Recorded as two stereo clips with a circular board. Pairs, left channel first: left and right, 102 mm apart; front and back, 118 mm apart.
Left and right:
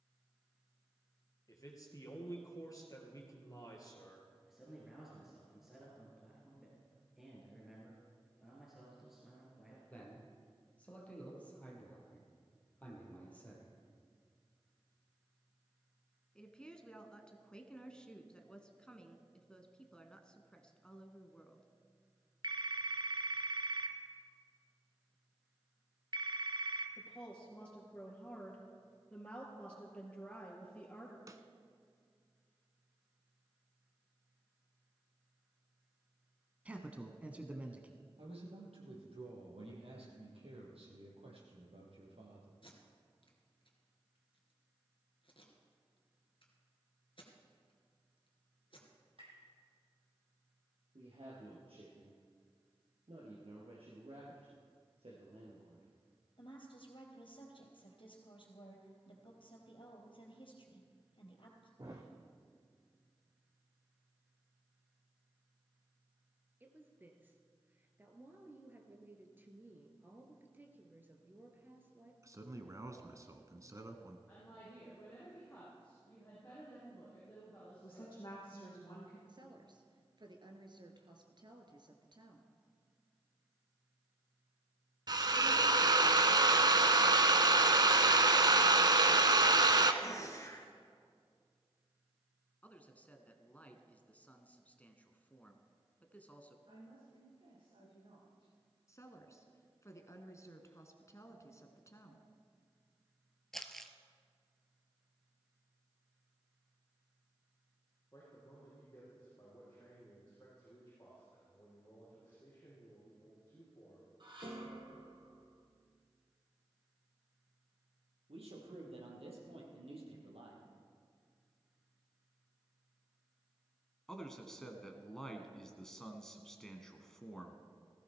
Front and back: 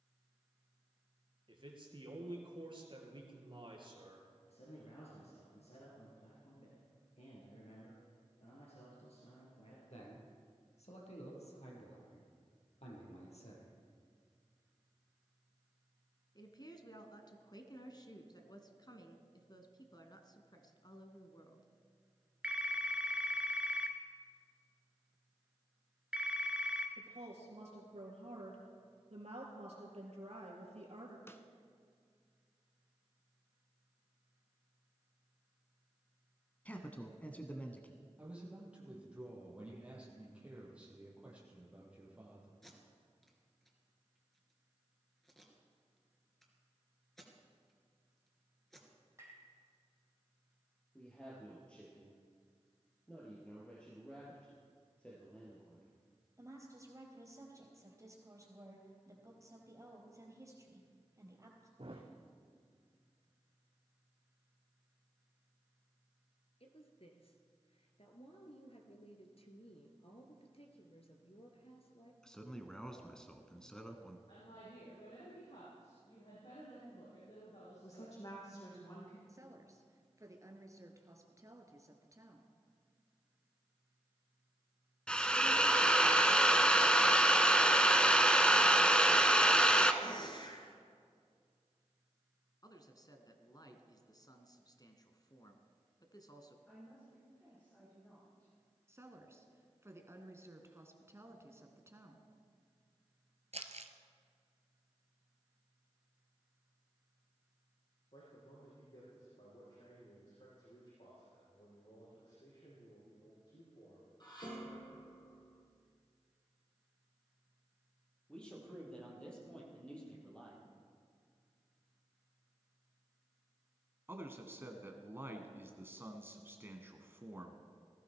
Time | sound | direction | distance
1.5 | a man speaking | 140° left | 3 m
4.5 | a man speaking | 5° right | 3.5 m
9.9 | a man speaking | 15° left | 4.5 m
16.4 | a woman speaking | 15° left | 1.4 m
22.4 | a phone ringing | 100° right | 1.1 m
27.0 | a woman speaking | 165° left | 4 m
31.3 | a snare drum | 60° right | 0.9 m
36.6 | a man speaking | 45° right | 1.0 m
38.2 | a man speaking | 100° right | 5 m
42.6 | tape being pulled | 85° left | 2.5 m
49.2 | tapping | 115° right | 4.5 m
51.0 | a woman speaking | 80° right | 3 m
56.4 | a woman speaking | 120° left | 3.5 m
61.8 | a thud | 140° right | 2.5 m
66.6 | a woman speaking | 20° right | 2.5 m
72.2 | a man speaking | 80° right | 1.2 m
74.3 | a woman speaking | 15° left | 7.5 m
77.8 | a woman speaking | 35° left | 5 m
79.3 | a woman speaking | 120° right | 2 m
85.1 | a drill | 80° right | 0.9 m
90.0 | a gunshot | 40° left | 1.8 m
92.6 | a man speaking | 25° left | 1.5 m
96.7 | a woman speaking | 75° right | 7.5 m
98.9 | a woman speaking | 125° left | 1.8 m
103.5 | crumpling | 175° left | 1.1 m
108.1 | a man speaking | 25° left | 6.5 m
114.2 | dishes clattering | 50° right | 4 m
118.3 | a man speaking | 80° right | 4.5 m
124.1 | a man speaking | 165° left | 1.3 m